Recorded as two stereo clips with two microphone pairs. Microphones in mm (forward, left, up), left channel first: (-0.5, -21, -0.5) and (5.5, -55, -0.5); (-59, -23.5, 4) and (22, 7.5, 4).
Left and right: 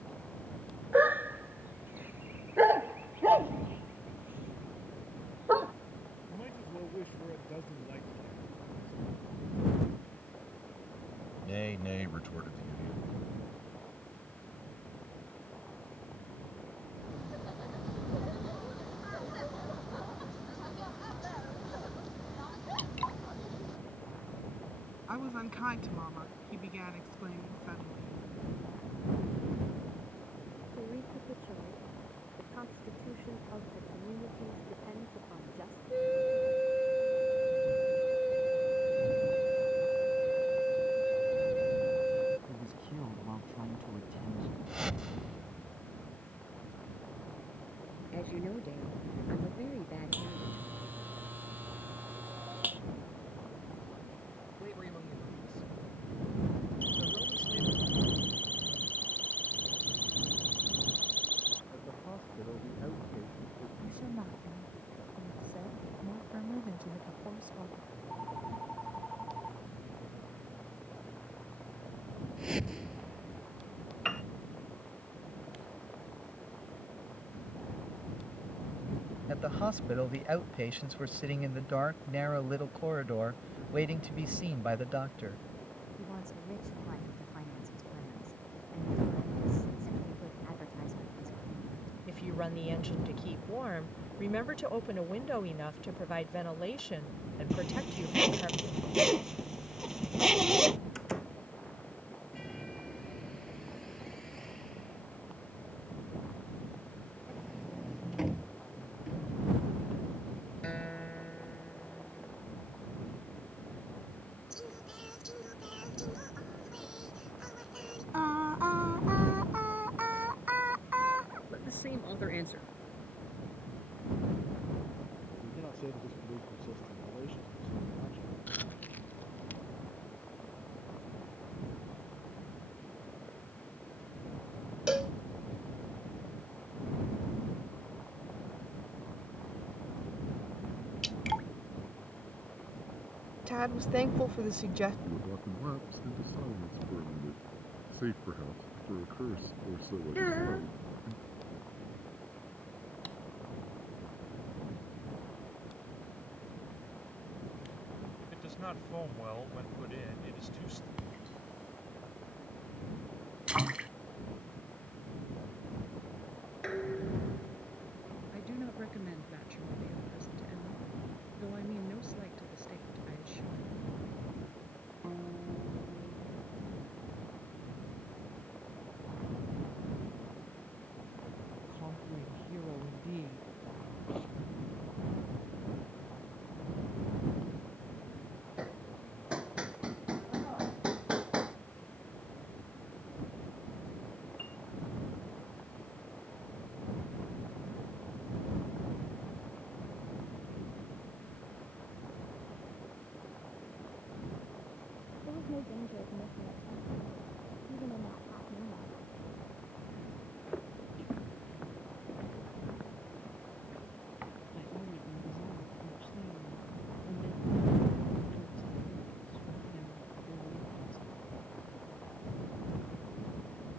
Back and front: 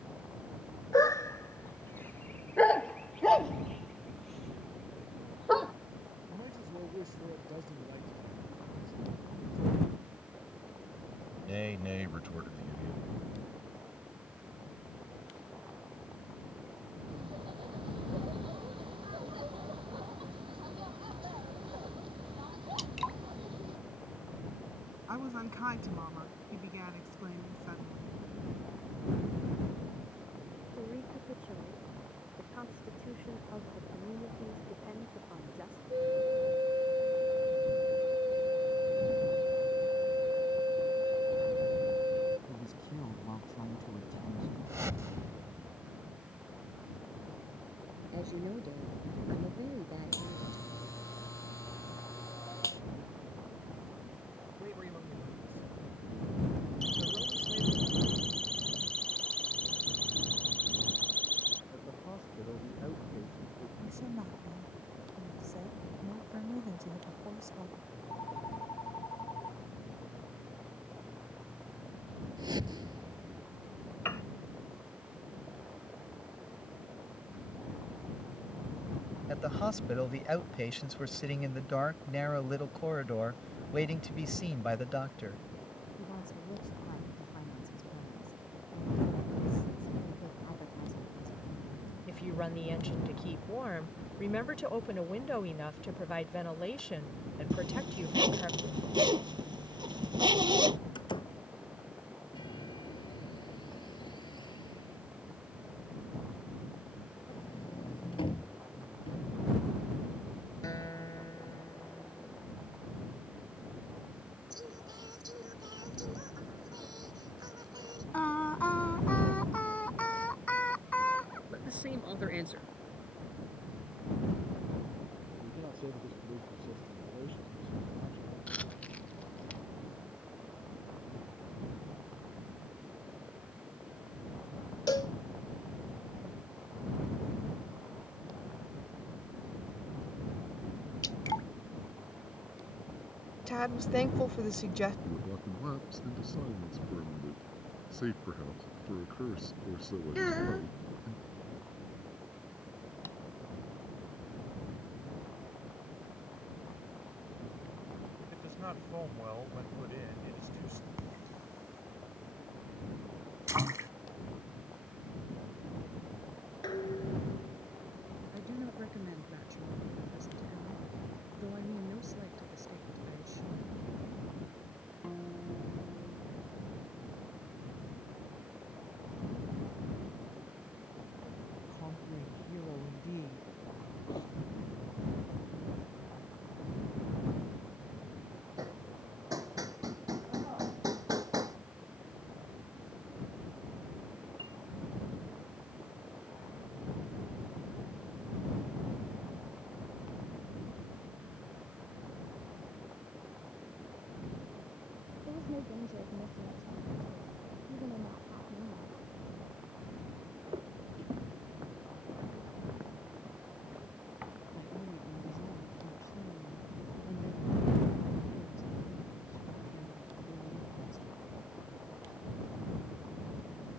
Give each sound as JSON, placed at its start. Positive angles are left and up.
{"t": 0.9, "sound": "a dog barking", "azimuth_deg": -115}
{"t": 6.3, "sound": "a man speaking", "azimuth_deg": 60}
{"t": 11.4, "sound": "a man speaking", "azimuth_deg": 90}
{"t": 17.0, "sound": "laughter", "azimuth_deg": 15}
{"t": 22.8, "sound": "dripping", "azimuth_deg": 110}
{"t": 25.1, "sound": "a woman speaking", "azimuth_deg": -30}
{"t": 30.7, "sound": "a woman speaking", "azimuth_deg": -55}
{"t": 35.9, "sound": "a flute", "azimuth_deg": 0}
{"t": 42.5, "sound": "a man speaking", "azimuth_deg": -130}
{"t": 44.7, "sound": "a whoosh", "azimuth_deg": -25}
{"t": 48.1, "sound": "a woman speaking", "azimuth_deg": 60}
{"t": 50.1, "sound": "a buzzer", "azimuth_deg": -105}
{"t": 54.6, "sound": "a man speaking", "azimuth_deg": 65}
{"t": 56.8, "sound": "a siren", "azimuth_deg": 115}
{"t": 61.7, "sound": "a man speaking", "azimuth_deg": 140}
{"t": 63.8, "sound": "a woman speaking", "azimuth_deg": -35}
{"t": 67.9, "sound": "a phone ringing", "azimuth_deg": 165}
{"t": 72.4, "sound": "a whoosh", "azimuth_deg": -15}
{"t": 74.0, "sound": "a piano", "azimuth_deg": 165}
{"t": 79.3, "sound": "a man speaking", "azimuth_deg": -80}
{"t": 86.0, "sound": "a woman speaking", "azimuth_deg": 170}
{"t": 92.1, "sound": "a woman speaking", "azimuth_deg": 140}
{"t": 97.5, "sound": "a zipper", "azimuth_deg": -10}
{"t": 101.0, "sound": "a door slam", "azimuth_deg": 175}
{"t": 102.3, "sound": "a chime", "azimuth_deg": 175}
{"t": 107.3, "sound": "a sliding door", "azimuth_deg": -160}
{"t": 110.6, "sound": "a guitar", "azimuth_deg": 155}
{"t": 114.5, "sound": "singing", "azimuth_deg": -10}
{"t": 118.1, "sound": "singing", "azimuth_deg": -90}
{"t": 121.5, "sound": "a man speaking", "azimuth_deg": 95}
{"t": 125.4, "sound": "a man speaking", "azimuth_deg": 35}
{"t": 128.5, "sound": "a dropped coin", "azimuth_deg": 125}
{"t": 134.9, "sound": "a cowbell", "azimuth_deg": -140}
{"t": 141.0, "sound": "dripping", "azimuth_deg": 175}
{"t": 143.5, "sound": "a woman speaking", "azimuth_deg": -80}
{"t": 145.1, "sound": "a man speaking", "azimuth_deg": -75}
{"t": 150.2, "sound": "a child speaking", "azimuth_deg": 120}
{"t": 153.1, "sound": "tapping", "azimuth_deg": 140}
{"t": 158.2, "sound": "a man speaking", "azimuth_deg": 15}
{"t": 161.0, "sound": "a splash", "azimuth_deg": -30}
{"t": 166.6, "sound": "dishes clattering", "azimuth_deg": 170}
{"t": 168.3, "sound": "a woman speaking", "azimuth_deg": -25}
{"t": 175.0, "sound": "a guitar", "azimuth_deg": -65}
{"t": 181.7, "sound": "a woman speaking", "azimuth_deg": -100}
{"t": 184.1, "sound": "a thud", "azimuth_deg": 160}
{"t": 188.6, "sound": "hammering", "azimuth_deg": -25}
{"t": 194.4, "sound": "a piano", "azimuth_deg": 65}
{"t": 205.3, "sound": "a woman speaking", "azimuth_deg": 65}
{"t": 210.5, "sound": "footsteps", "azimuth_deg": 15}
{"t": 214.5, "sound": "a woman speaking", "azimuth_deg": 145}